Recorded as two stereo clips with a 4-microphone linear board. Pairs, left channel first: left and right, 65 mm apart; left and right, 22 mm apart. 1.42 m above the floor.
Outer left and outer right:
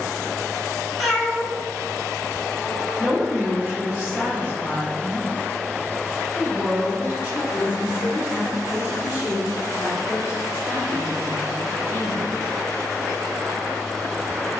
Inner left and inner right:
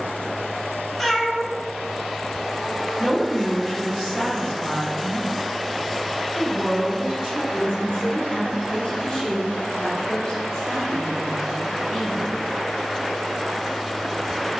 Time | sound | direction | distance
1.0 | a cat meowing | centre (ahead or behind) | 1.3 m
3.0 | a woman speaking | 25° right (ahead or behind) | 1.9 m
7.5 | a woman speaking | 55° left (ahead or behind) | 1.7 m